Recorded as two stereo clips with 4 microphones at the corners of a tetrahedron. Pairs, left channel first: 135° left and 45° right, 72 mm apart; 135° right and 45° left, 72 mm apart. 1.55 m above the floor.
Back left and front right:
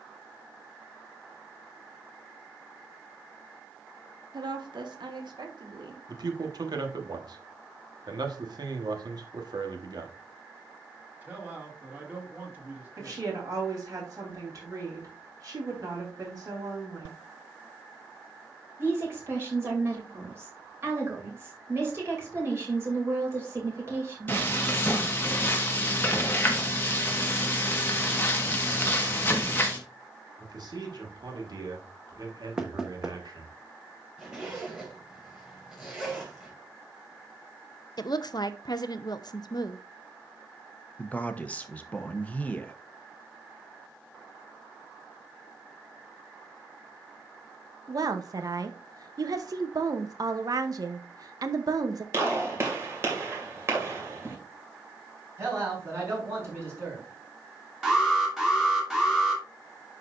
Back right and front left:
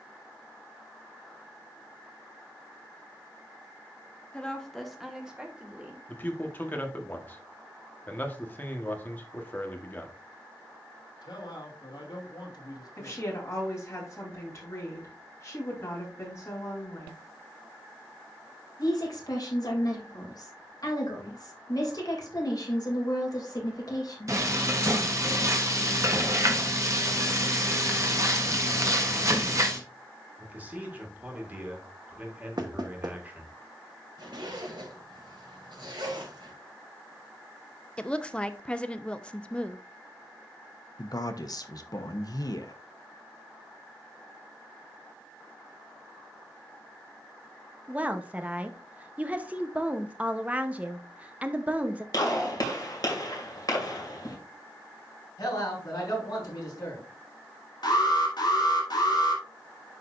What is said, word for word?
cut off thus unexpectedly. The pupil took it up at once, and thus the singing lessons were fairly begun. Tell Al that I don't want to be disturbed. If she had always had something to read, she would not have been so lonely. These expressions are metaphors, allegories, mystic explanations in the world of signification. With the siege of Potidaea put an end to her inaction. It looks like President Wilson's move. The goddess was born here. Well, said I, you have seen bones all around you, and the bones of... Tell Al that I don't want to be disturbed.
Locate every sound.
4.3 s a woman speaking: 60° right, 1.2 m; by 6.0 s 25° right, 1.8 m
6.1 s a man speaking: 70° right, 1.2 m
11.2 s a man speaking: 110° right, 2.5 m
13.0 s a woman speaking: 85° right, 3.5 m
18.8 s a woman speaking: 100° right, 2.5 m
24.3 s frying: 80° left, 1.3 m
30.4 s a man speaking: 25° right, 1.9 m
32.6 s knocking: 35° left, 1.0 m
34.2 s a zipper: 35° left, 3.5 m
38.0 s a woman speaking: 150° left, 0.6 m
41.0 s a man speaking: 155° right, 0.8 m
47.9 s a woman speaking: 25° right, 0.8 m
52.1 s a gunshot: 100° right, 2 m
55.4 s a man speaking: 100° right, 4 m
57.8 s an alarm: 130° right, 2 m